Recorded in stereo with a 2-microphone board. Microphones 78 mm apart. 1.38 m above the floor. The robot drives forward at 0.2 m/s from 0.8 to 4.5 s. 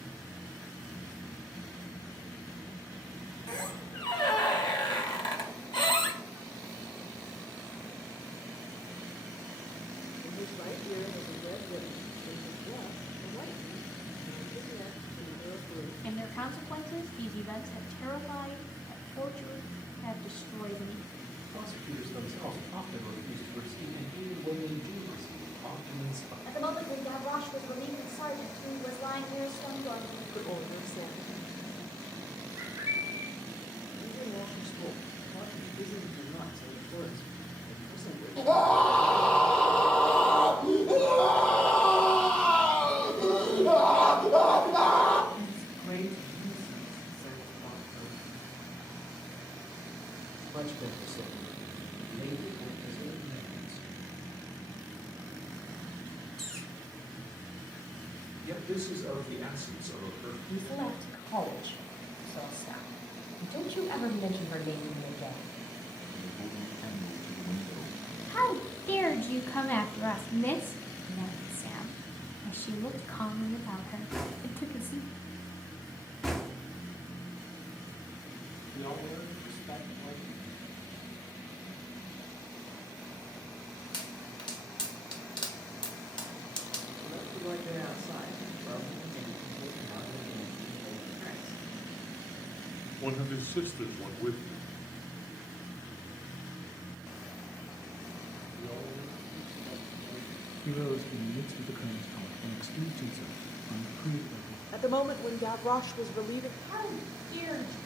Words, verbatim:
Right here is a red ribbon. There's a left and right. And their consequences, these events have terrified, have tortured, have destroyed me. Prosecutors themselves often refused to receive and even William James often inspired. At the moment when Gavroche was relieving the sergeant, who was lying near a stone garden, the older said, even Walter spoke, not to be busy with the nuts or the birds, but for much better said, lady with his own hands. Yet this is of the essence of a perfect. He's left college, so sad. Don't you ever mention her name to me again? How dared you come after us, miss? Murmured Sam, as she looked calmly about her and took a seat. We all learn to respect like like that outside. One of his sisters went with him. He rose in the midst of the colonel's talk and excused himself on the proof of it. At the moment when Gavroche was relieving, how dared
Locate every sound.
3.5 s a squeak: 80° left, 1.3 m
10.2 s a woman speaking: 85° left, 1.0 m
16.0 s a woman speaking: 40° left (ahead or behind), 0.7 m
21.5 s a man speaking: 45° right (ahead or behind), 3 m
26.4 s a woman speaking: 75° left (ahead or behind), 2.5 m
30.3 s a woman speaking: 85° left, 0.8 m
32.6 s a bird: 45° right (ahead or behind), 4.5 m
34.0 s a woman speaking: 70° left (ahead or behind), 1.8 m
38.4 s a scream: 10° left (ahead or behind), 1.1 m
45.3 s a man speaking: 80° left, 3.5 m
50.5 s a man speaking: 40° right (ahead or behind), 2.5 m
56.4 s a bird: 5° left (ahead or behind), 1.6 m
58.4 s a man speaking: 30° right (ahead or behind), 3 m
60.5 s a woman speaking: 70° left (ahead or behind), 1.4 m
66.1 s a man speaking: 50° left (ahead or behind), 0.7 m
68.3 s a woman speaking: 30° left (ahead or behind), 0.5 m
74.1 s knocking: centre (ahead or behind), 0.8 m
78.7 s a man speaking: 75° left (ahead or behind), 1.9 m
83.9 s a pop: 80° left, 1.4 m
87.0 s a man speaking: 20° right (ahead or behind), 2 m
93.0 s a man speaking: 25° left (ahead or behind), 0.9 m
98.5 s a man speaking: 10° right (ahead or behind), 1.2 m
100.7 s a man speaking: 45° left (ahead or behind), 0.8 m
104.7 s a woman speaking: 60° left (ahead or behind), 0.5 m
106.6 s a woman speaking: 65° right (ahead or behind), 1.8 m